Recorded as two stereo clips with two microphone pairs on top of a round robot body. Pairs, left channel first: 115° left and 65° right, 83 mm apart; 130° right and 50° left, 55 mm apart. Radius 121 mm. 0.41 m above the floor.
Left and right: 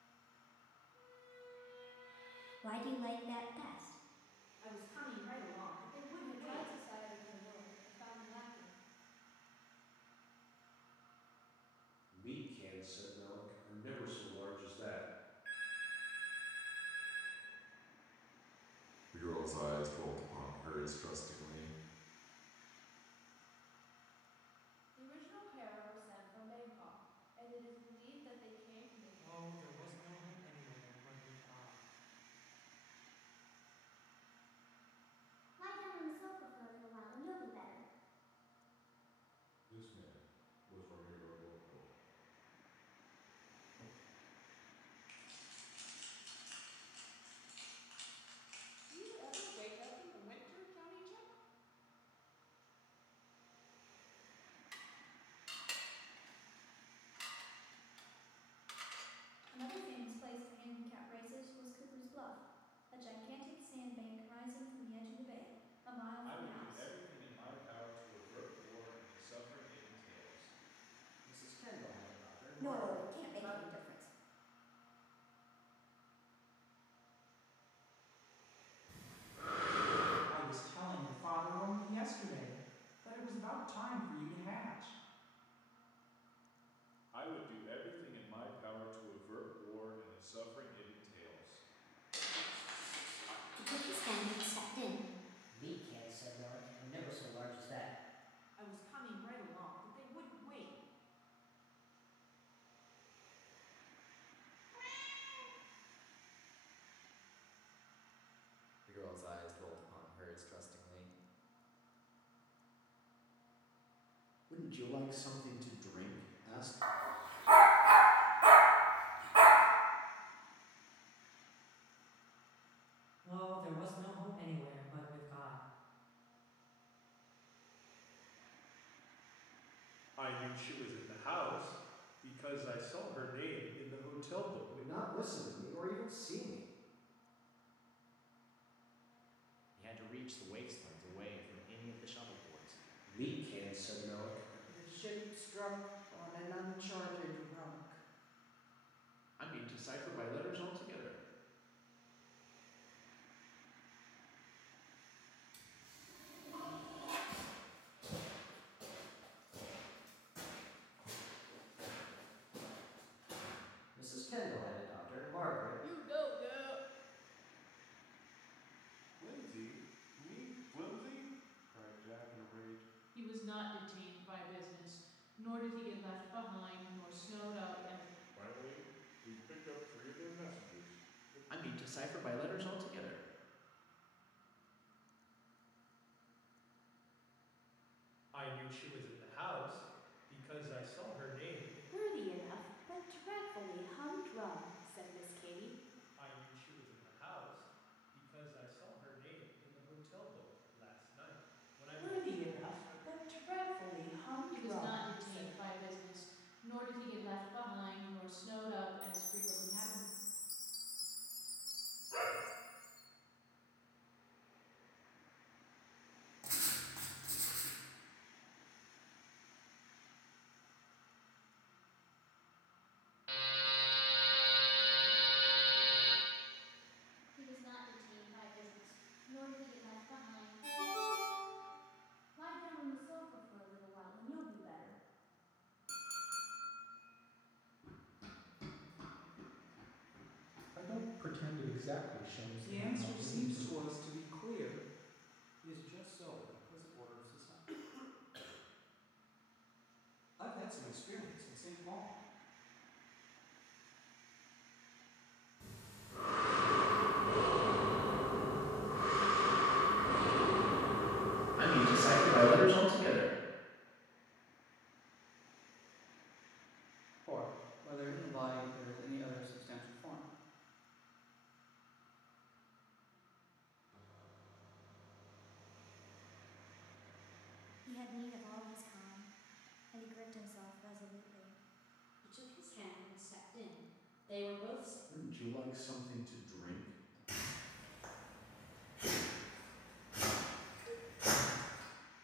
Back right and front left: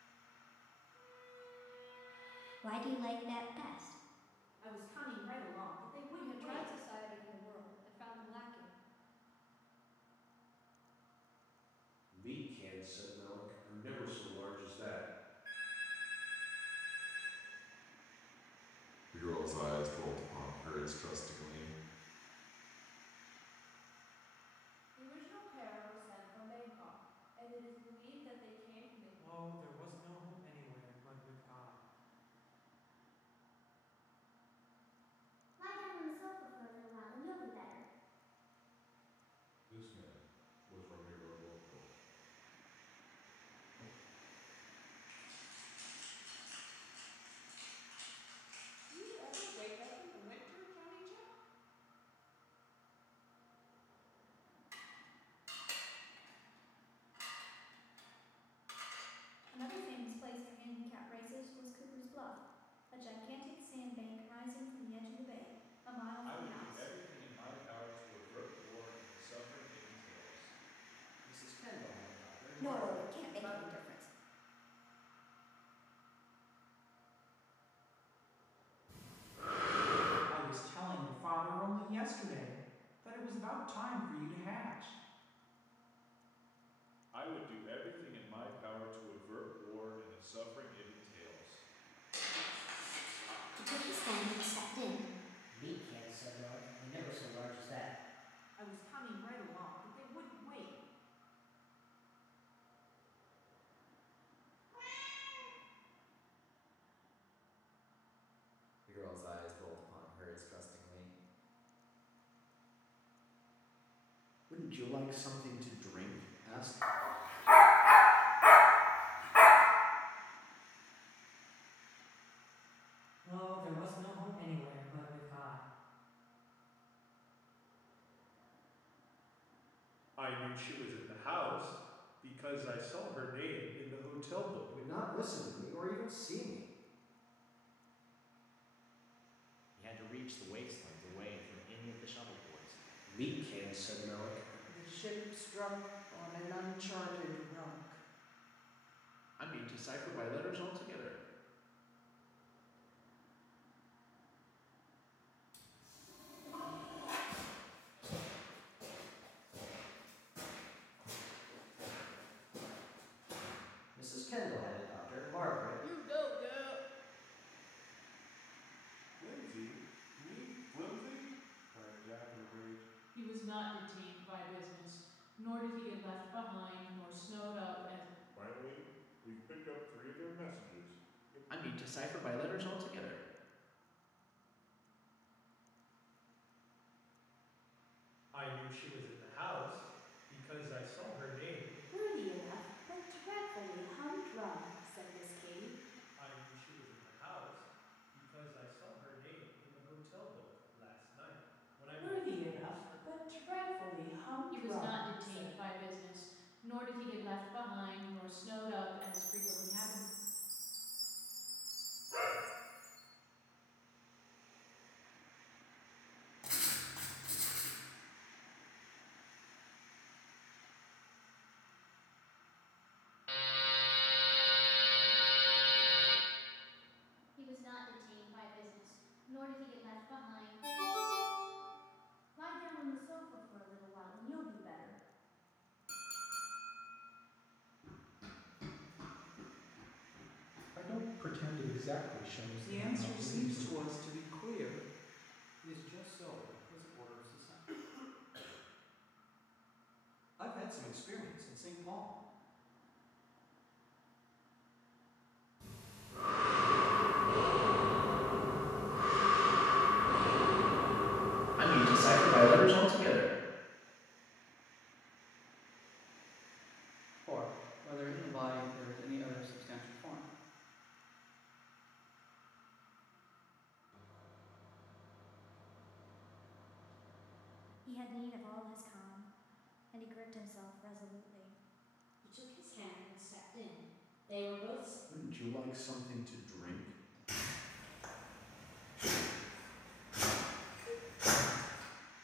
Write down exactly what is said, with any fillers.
Why do you like that best? I was humming right along, but they wouldn't have tried society in the world. I found them lacking. Meat cans, said Malik, are never so large as that. The girl's eyes rolled upon hers trustingly. The original pair was sent from Bangkok, and it is believed that they came from England. Oh, there was no home anywhere in Rugby Park. Lie down on the sofa for a little while and you'll be better. This man was Ramiro Loco. Do you ever wake up in the winter, Johnny Chuck? Another famous place for handicap races was Cooper's Bluff, a gigantic sandbank rising from the edge of the bay, a mile from the house. I will do everything in my power to avert the war and the suffering it entails. Missus Kendall, my daughter. No, it can't make any difference. I was telling your father only yesterday that it was about time for you to hatch. I would do everything in my power to avert war and the suffering it entails. The Pakistan stepped in. Meat cans, said Lord, and never so large as that. I was coming right along, but they wouldn't wait. The girl's eyes rolled upon hers trustingly. Wouldn't you like something to drink? Asked. Oh, there was no hope anywhere but with God. I knew she was in the house because I saw her name in the hotel book. You would not listen to me or even see me. You had to reach the wasteland away from any of the shuttle ports. Meat cans, said Malik. The ship struck on an uncharted rock. I'm being deciphered by letters altogether. Missus Kendall had a daughter, Margaret. You don't know. Lindsay? Me? Lindsay? Cried Jack in a rage. He was not detained by business, nor did he get left behind, nor snowed up, and... Finally, we picked up three of their messages. I'm being deciphered by letters altogether. I knew she was in the house because I saw her name. Worthy enough, but dreadfully humdrum, said Miss Katie. I knew she was in the house because I saw her name in the hotel book last night. When I Worthy enough, but dreadfully humdrum. He was not detained by business, nor did he get left behind, nor snowed up, as frequently happened. Nor did he get left behind. Lie down on the sofa for a little while and you'll be better. I don't pretend to exactly show you. The answer seems to us to be clear. It is just so, because of order of society. I've had some experience in Saint Paul. Deciphered by letters altogether. Or whether in the body there is any other substantial form. He had need of all his calm, and he gripped himself resolutely. He took his hand and stepped in. They were both... Wouldn't you like something to drink?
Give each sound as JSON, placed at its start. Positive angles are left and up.
{"t": 0.9, "sound": "a squeak", "azimuth_deg": 30, "distance_m": 1.9}
{"t": 2.6, "sound": "a woman speaking", "azimuth_deg": 140, "distance_m": 0.9}
{"t": 4.6, "sound": "a woman speaking", "azimuth_deg": 40, "distance_m": 1.6}
{"t": 6.2, "sound": "a woman speaking", "azimuth_deg": 175, "distance_m": 1.1}
{"t": 12.1, "sound": "a man speaking", "azimuth_deg": 85, "distance_m": 1.2}
{"t": 15.4, "sound": "a phone ringing", "azimuth_deg": 45, "distance_m": 1.3}
{"t": 19.1, "sound": "a man speaking", "azimuth_deg": -35, "distance_m": 1.0}
{"t": 25.0, "sound": "a woman speaking", "azimuth_deg": 10, "distance_m": 1.1}
{"t": 29.2, "sound": "a man speaking", "azimuth_deg": -150, "distance_m": 1.2}
{"t": 35.6, "sound": "a woman speaking", "azimuth_deg": 20, "distance_m": 1.7}
{"t": 39.7, "sound": "a man speaking", "azimuth_deg": 120, "distance_m": 1.9}
{"t": 43.5, "sound": "a cupboard door", "azimuth_deg": 105, "distance_m": 1.7}
{"t": 45.1, "sound": "keys jangling", "azimuth_deg": 20, "distance_m": 1.3}
{"t": 48.9, "sound": "a woman speaking", "azimuth_deg": 55, "distance_m": 1.1}
{"t": 54.7, "sound": "dishes clattering", "azimuth_deg": 25, "distance_m": 0.8}
{"t": 59.5, "sound": "a woman speaking", "azimuth_deg": -135, "distance_m": 1.2}
{"t": 66.2, "sound": "a man speaking", "azimuth_deg": -115, "distance_m": 1.1}
{"t": 71.3, "sound": "a man speaking", "azimuth_deg": -50, "distance_m": 1.2}
{"t": 72.6, "sound": "a woman speaking", "azimuth_deg": -80, "distance_m": 1.0}
{"t": 78.9, "sound": "breathing", "azimuth_deg": 50, "distance_m": 2.0}
{"t": 80.3, "sound": "a woman speaking", "azimuth_deg": 120, "distance_m": 1.4}
{"t": 87.1, "sound": "a man speaking", "azimuth_deg": 105, "distance_m": 1.0}
{"t": 92.1, "sound": "tearing paper", "azimuth_deg": 20, "distance_m": 1.7}
{"t": 93.6, "sound": "a woman speaking", "azimuth_deg": 55, "distance_m": 1.2}
{"t": 95.5, "sound": "a man speaking", "azimuth_deg": 15, "distance_m": 1.4}
{"t": 98.6, "sound": "a woman speaking", "azimuth_deg": -160, "distance_m": 1.1}
{"t": 104.7, "sound": "a cat meowing", "azimuth_deg": 30, "distance_m": 1.3}
{"t": 108.9, "sound": "a man speaking", "azimuth_deg": 20, "distance_m": 0.9}
{"t": 114.5, "sound": "a man speaking", "azimuth_deg": 125, "distance_m": 1.1}
{"t": 116.8, "sound": "a dog barking", "azimuth_deg": -75, "distance_m": 0.5}
{"t": 123.2, "sound": "a man speaking", "azimuth_deg": 30, "distance_m": 1.5}
{"t": 130.2, "sound": "a woman speaking", "azimuth_deg": 90, "distance_m": 1.0}
{"t": 134.7, "sound": "a man speaking", "azimuth_deg": -125, "distance_m": 1.9}
{"t": 139.8, "sound": "a man speaking", "azimuth_deg": -145, "distance_m": 0.9}
{"t": 143.1, "sound": "a man speaking", "azimuth_deg": 160, "distance_m": 0.9}
{"t": 144.7, "sound": "a woman speaking", "azimuth_deg": 175, "distance_m": 1.3}
{"t": 149.4, "sound": "a man speaking", "azimuth_deg": -175, "distance_m": 1.1}
{"t": 155.5, "sound": "a toilet flushing", "azimuth_deg": -80, "distance_m": 0.5}
{"t": 157.3, "sound": "footsteps", "azimuth_deg": -70, "distance_m": 0.5}
{"t": 163.9, "sound": "a man speaking", "azimuth_deg": 180, "distance_m": 1.9}
{"t": 165.8, "sound": "a child speaking", "azimuth_deg": -135, "distance_m": 0.6}
{"t": 169.2, "sound": "a man speaking", "azimuth_deg": 5, "distance_m": 1.2}
{"t": 173.2, "sound": "a woman speaking", "azimuth_deg": 10, "distance_m": 1.6}
{"t": 178.4, "sound": "a man speaking", "azimuth_deg": -155, "distance_m": 1.5}
{"t": 181.5, "sound": "a man speaking", "azimuth_deg": -160, "distance_m": 1.0}
{"t": 188.3, "sound": "a woman speaking", "azimuth_deg": 35, "distance_m": 1.2}
{"t": 191.9, "sound": "a woman speaking", "azimuth_deg": 50, "distance_m": 1.0}
{"t": 196.2, "sound": "a woman speaking", "azimuth_deg": 20, "distance_m": 1.3}
{"t": 202.0, "sound": "a woman speaking", "azimuth_deg": 20, "distance_m": 1.4}
{"t": 204.5, "sound": "a woman speaking", "azimuth_deg": 120, "distance_m": 1.3}
{"t": 209.0, "sound": "a chime", "azimuth_deg": 80, "distance_m": 0.5}
{"t": 212.1, "sound": "a dog barking", "azimuth_deg": 55, "distance_m": 0.9}
{"t": 216.4, "sound": "writing", "azimuth_deg": -35, "distance_m": 0.9}
{"t": 223.3, "sound": "a buzzer", "azimuth_deg": -125, "distance_m": 1.1}
{"t": 227.4, "sound": "a woman speaking", "azimuth_deg": 130, "distance_m": 1.0}
{"t": 230.6, "sound": "a ringtone", "azimuth_deg": 175, "distance_m": 1.6}
{"t": 232.4, "sound": "a woman speaking", "azimuth_deg": 170, "distance_m": 1.9}
{"t": 235.9, "sound": "a clink", "azimuth_deg": 0, "distance_m": 1.1}
{"t": 237.8, "sound": "running footsteps", "azimuth_deg": 55, "distance_m": 1.1}
{"t": 240.8, "sound": "a man speaking", "azimuth_deg": -95, "distance_m": 0.9}
{"t": 242.7, "sound": "a woman speaking", "azimuth_deg": -115, "distance_m": 0.9}
{"t": 245.6, "sound": "a man speaking", "azimuth_deg": -115, "distance_m": 1.1}
{"t": 247.7, "sound": "a cough", "azimuth_deg": 25, "distance_m": 1.6}
{"t": 250.4, "sound": "a man speaking", "azimuth_deg": 125, "distance_m": 1.4}
{"t": 255.6, "sound": "breathing", "azimuth_deg": 55, "distance_m": 0.8}
{"t": 261.6, "sound": "a man speaking", "azimuth_deg": 180, "distance_m": 1.9}
{"t": 267.3, "sound": "a man speaking", "azimuth_deg": 130, "distance_m": 1.0}
{"t": 273.9, "sound": "a microwave", "azimuth_deg": -155, "distance_m": 0.8}
{"t": 277.9, "sound": "a woman speaking", "azimuth_deg": -165, "distance_m": 0.8}
{"t": 282.2, "sound": "a woman speaking", "azimuth_deg": 35, "distance_m": 1.8}
{"t": 285.1, "sound": "a man speaking", "azimuth_deg": 160, "distance_m": 1.5}
{"t": 287.3, "sound": "a whoosh", "azimuth_deg": 180, "distance_m": 2.0}
{"t": 290.9, "sound": "a cowbell", "azimuth_deg": -85, "distance_m": 0.6}